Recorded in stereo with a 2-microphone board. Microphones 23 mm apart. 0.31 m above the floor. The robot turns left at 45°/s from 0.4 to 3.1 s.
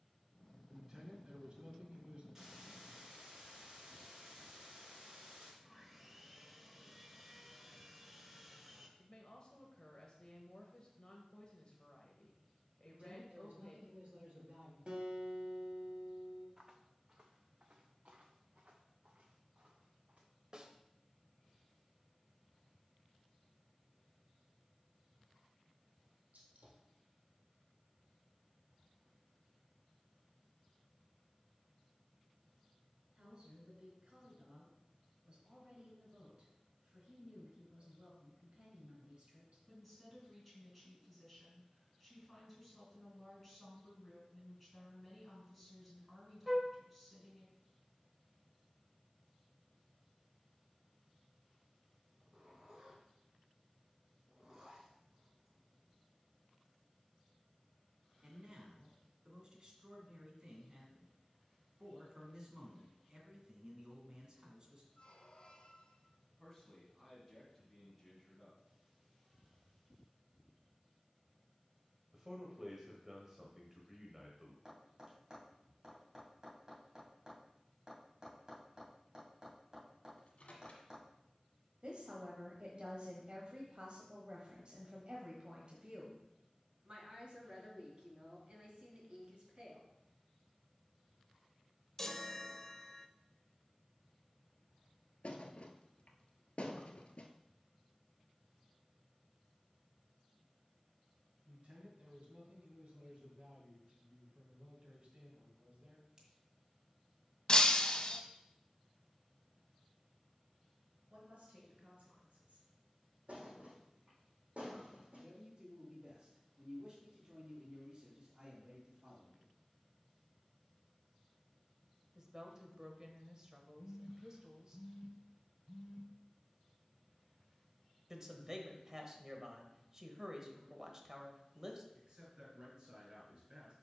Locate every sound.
0.7 s a man speaking: 5° right, 1.9 m; by 2.2 s 75° right, 1.9 m
2.4 s a hiss: 20° right, 3 m; by 5.5 s 55° right, 3 m
5.6 s sawing: 10° right (ahead or behind), 1.0 m
9.0 s a woman speaking: 35° left (ahead or behind), 1.0 m
12.8 s a man speaking: 60° right (ahead or behind), 3.5 m
14.9 s a guitar: 50° right (ahead or behind), 2.0 m
16.6 s footsteps: 25° right (ahead or behind), 1.4 m; by 20.3 s 65° right (ahead or behind), 3 m
20.5 s a snare drum: 35° right (ahead or behind), 0.7 m
26.3 s a gunshot: 85° right, 2.5 m
33.1 s a woman speaking: 45° right (ahead or behind), 3.5 m
39.7 s a woman speaking: centre (ahead or behind), 3.5 m
46.5 s a flute: 10° right (ahead or behind), 0.6 m
52.1 s a zipper: 25° right (ahead or behind), 2.5 m
58.2 s a man speaking: 30° right (ahead or behind), 2 m
65.0 s a squeak: 45° left (ahead or behind), 0.8 m
66.4 s a man speaking: centre (ahead or behind), 2 m
72.1 s a man speaking: 20° right (ahead or behind), 1.1 m
74.7 s tapping: 30° right (ahead or behind), 2 m
80.2 s a microwave: 65° left (ahead or behind), 1.6 m
81.8 s a woman speaking: 45° right (ahead or behind), 1.3 m
86.8 s a woman speaking: 45° right (ahead or behind), 3.5 m
92.0 s a chime: 15° left (ahead or behind), 0.5 m
95.2 s a thud: 60° left (ahead or behind), 0.9 m
101.5 s a man speaking: 60° right (ahead or behind), 2.5 m
106.2 s a finger snap: 30° right (ahead or behind), 1.8 m
107.5 s breaking glass: 35° left (ahead or behind), 0.6 m
111.1 s a woman speaking: 65° right (ahead or behind), 4 m
113.3 s a thud: 70° right (ahead or behind), 3.5 m
115.2 s a man speaking: 40° right (ahead or behind), 2.5 m
122.2 s a woman speaking: 30° right (ahead or behind), 1.1 m
123.8 s a phone buzzing: 70° right (ahead or behind), 4 m
128.1 s a man speaking: 25° right (ahead or behind), 1.1 m
131.9 s a man speaking: 35° right (ahead or behind), 3.5 m